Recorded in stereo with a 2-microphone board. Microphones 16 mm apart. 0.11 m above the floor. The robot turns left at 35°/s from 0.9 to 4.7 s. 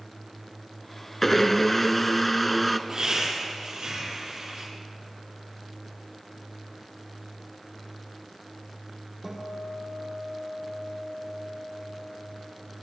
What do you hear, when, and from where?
1.2 s a blender: 20° left (ahead or behind), 0.6 m; by 2.8 s 5° left (ahead or behind), 0.6 m
2.9 s laughter: 50° right, 4 m; by 4.7 s 110° right, 4 m
9.2 s a guitar: 15° right (ahead or behind), 3 m